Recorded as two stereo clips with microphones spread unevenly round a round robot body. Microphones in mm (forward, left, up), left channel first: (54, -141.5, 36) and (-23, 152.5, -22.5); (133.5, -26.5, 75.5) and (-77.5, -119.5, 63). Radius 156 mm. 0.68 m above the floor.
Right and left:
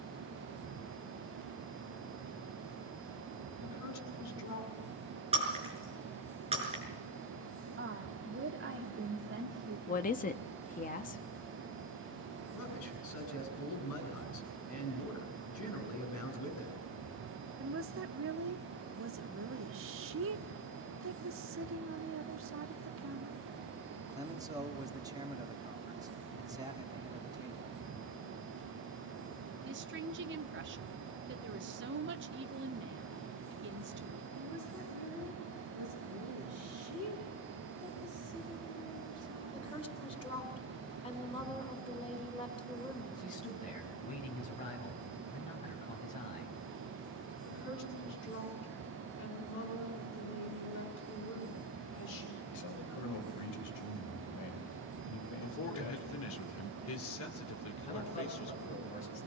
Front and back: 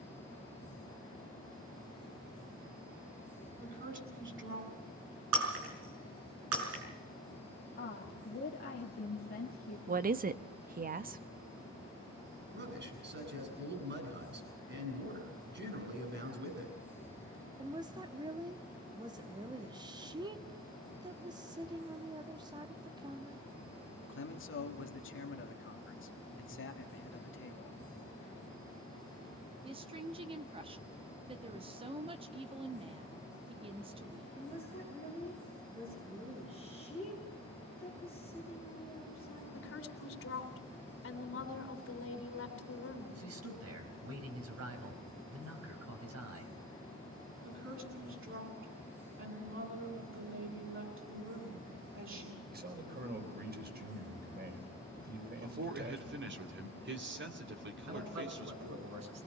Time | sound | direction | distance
3.6 | a woman speaking | 120° right | 7 m
5.3 | breaking glass | straight behind | 5 m
7.8 | a woman speaking | 65° left | 1.6 m
9.9 | a woman speaking | 140° right | 0.8 m
12.5 | a man speaking | 115° right | 8.5 m
17.6 | a woman speaking | 135° left | 1.0 m
24.1 | a man speaking | 35° left | 1.8 m
29.6 | a woman speaking | 140° left | 1.0 m
34.4 | a woman speaking | 135° left | 8.5 m
39.5 | a woman speaking | straight ahead | 3.5 m
43.1 | a man speaking | 145° right | 5 m
47.4 | a woman speaking | 125° right | 9 m
52.5 | a man speaking | 110° right | 4.5 m
55.4 | a man speaking | 125° right | 2 m
57.9 | a man speaking | 140° right | 9 m